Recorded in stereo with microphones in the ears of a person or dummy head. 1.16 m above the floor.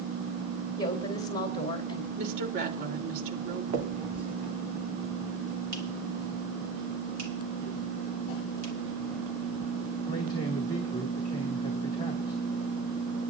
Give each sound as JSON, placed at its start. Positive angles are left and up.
{"t": 0.8, "sound": "a woman speaking", "side_deg": 25, "distance_m": 3.0}
{"t": 2.2, "sound": "a woman speaking", "side_deg": -65, "distance_m": 3.0}
{"t": 3.7, "sound": "a finger snap", "side_deg": -55, "distance_m": 2.5}
{"t": 10.1, "sound": "a man speaking", "side_deg": 30, "distance_m": 1.8}